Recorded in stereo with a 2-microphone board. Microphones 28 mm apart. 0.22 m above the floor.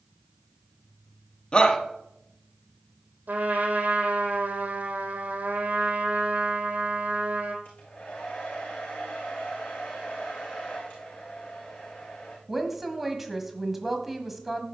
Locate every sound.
1.5 s a shout: 40° left (ahead or behind), 1.3 m
3.3 s a trumpet: 80° right, 1.3 m
7.7 s a hair dryer: 55° left (ahead or behind), 4 m
12.5 s a woman speaking: 5° right (ahead or behind), 1.3 m